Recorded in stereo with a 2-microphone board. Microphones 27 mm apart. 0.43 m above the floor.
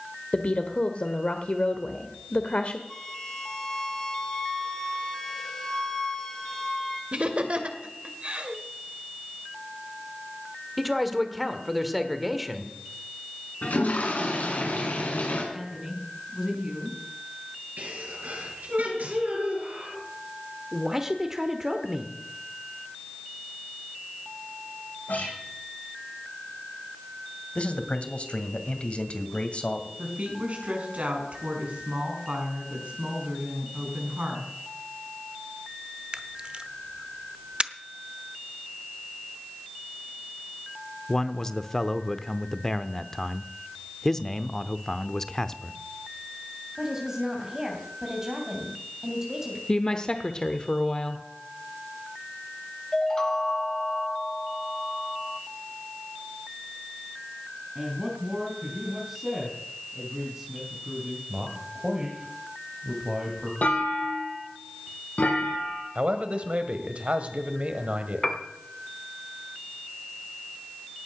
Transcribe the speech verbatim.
The beat of hooves on the rocky roadway, the crash of... He tries to account for their segregation. Anthony, was it you? Why should they try to drug me? This is the principal stream that empties into Great Salt. Her feet were stretched out toward a small fire that smoldered in an open hearth. One was the fellow who had come with the Baron that time. His name, Otto found, was Caspar. But it was not a hare, but a dragon, and it waited. Be my secretary for a while. And what more could you have said? Agreed Smith approvingly. Not quite, replied Percy. However this may be, it has given me an idea.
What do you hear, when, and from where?
0.3 s a woman speaking: 50° left (ahead or behind), 1.1 m
2.9 s a flute: 15° left (ahead or behind), 2 m
7.1 s laughter: 50° right (ahead or behind), 2 m
10.8 s a man speaking: centre (ahead or behind), 1.6 m
13.6 s a toilet flushing: 75° left (ahead or behind), 5.5 m
15.5 s a woman speaking: 15° right (ahead or behind), 4.5 m
17.8 s a sneeze: 80° right, 7 m
20.7 s a man speaking: 20° right (ahead or behind), 1.2 m
25.1 s a guitar: 90° left, 7 m
27.6 s a man speaking: 45° left (ahead or behind), 1.9 m
30.0 s a woman speaking: 50° right (ahead or behind), 5 m
36.1 s a camera shutter: 35° right (ahead or behind), 0.7 m
41.1 s a man speaking: 15° left (ahead or behind), 0.7 m
46.8 s a woman speaking: 15° right (ahead or behind), 3.5 m
49.7 s a woman speaking: 30° left (ahead or behind), 0.9 m
52.9 s a chime: 25° left (ahead or behind), 0.5 m
57.8 s a man speaking: 15° right (ahead or behind), 3 m
61.3 s a man speaking: 25° right (ahead or behind), 2.5 m
63.6 s a clunk: 70° left (ahead or behind), 6.5 m
66.0 s a man speaking: 50° right (ahead or behind), 1.8 m
68.2 s a piano: 15° left (ahead or behind), 1.2 m